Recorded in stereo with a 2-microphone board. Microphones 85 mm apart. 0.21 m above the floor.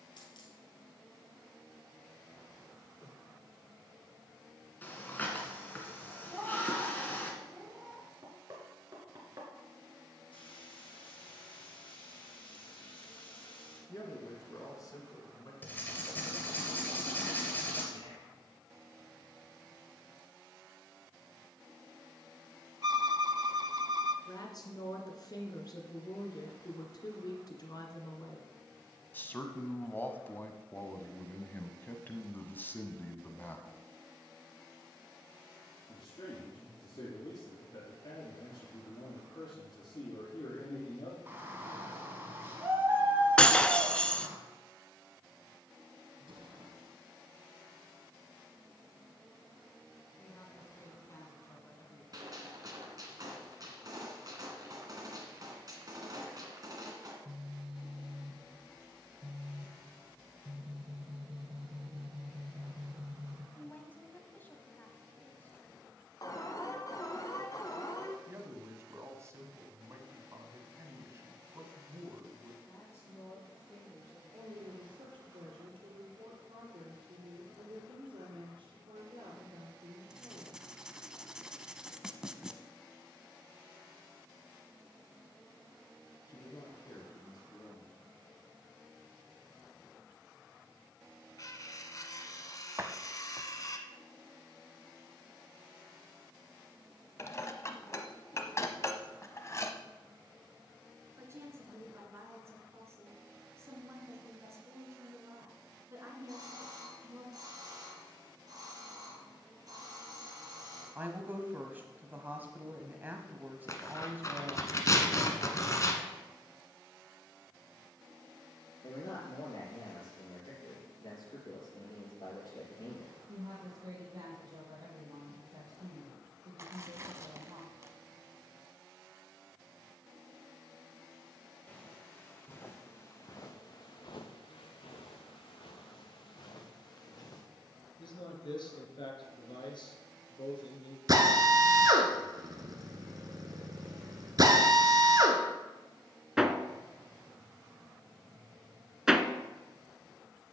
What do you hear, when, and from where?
0.2 s a dropped coin: 65° left (ahead or behind), 2 m
3.0 s breathing: 5° left (ahead or behind), 3 m
4.8 s breathing: 25° left (ahead or behind), 2 m
6.3 s a cat meowing: 5° right (ahead or behind), 1.5 m
8.2 s knocking: 50° right (ahead or behind), 3 m
10.3 s frying: 80° left, 4.5 m
13.9 s a man speaking: 45° left (ahead or behind), 3 m
15.6 s writing: 20° left (ahead or behind), 3 m
17.9 s whispering: 70° right (ahead or behind), 5.5 m
22.8 s a violin: 50° right (ahead or behind), 0.6 m
24.2 s a woman speaking: 50° left (ahead or behind), 2 m
29.1 s a man speaking: 25° left (ahead or behind), 1.1 m
35.9 s a man speaking: 55° left (ahead or behind), 3.5 m
41.3 s a shout: 25° right (ahead or behind), 2 m
43.4 s breaking glass: 15° left (ahead or behind), 0.6 m
46.2 s an explosion: 75° right (ahead or behind), 5 m
50.2 s a woman speaking: 35° left (ahead or behind), 2 m
52.1 s a gunshot: 45° right (ahead or behind), 2.5 m
57.2 s a phone buzzing: 5° right (ahead or behind), 2.5 m
63.5 s a woman speaking: 20° left (ahead or behind), 1.5 m
66.2 s an alarm: 45° left (ahead or behind), 1.3 m
68.3 s a man speaking: 35° right (ahead or behind), 1.5 m
72.6 s a woman speaking: 35° left (ahead or behind), 2 m
74.3 s a woman speaking: 75° right (ahead or behind), 5.5 m
80.1 s writing: 10° right (ahead or behind), 0.6 m
86.3 s a man speaking: 50° left (ahead or behind), 3 m
91.4 s cutlery clinking: 45° left (ahead or behind), 1.2 m
92.8 s a door slam: 30° right (ahead or behind), 0.8 m
97.2 s dishes clattering: 35° left (ahead or behind), 0.9 m
101.2 s a woman speaking: 30° right (ahead or behind), 2.5 m
106.3 s a doorbell: 50° right (ahead or behind), 5.5 m
111.0 s a woman speaking: 20° right (ahead or behind), 1.0 m
113.7 s tearing paper: 40° left (ahead or behind), 1.3 m
118.8 s a man speaking: 60° left (ahead or behind), 4.5 m
123.3 s a woman speaking: 50° right (ahead or behind), 6 m
126.6 s tearing paper: 35° right (ahead or behind), 0.9 m
131.7 s footsteps: 20° left (ahead or behind), 2 m; by 137.5 s 50° left (ahead or behind), 2 m
138.0 s a man speaking: 65° left (ahead or behind), 2.5 m
141.1 s a drill: 45° right (ahead or behind), 1.5 m
146.4 s hammering: 5° right (ahead or behind), 0.8 m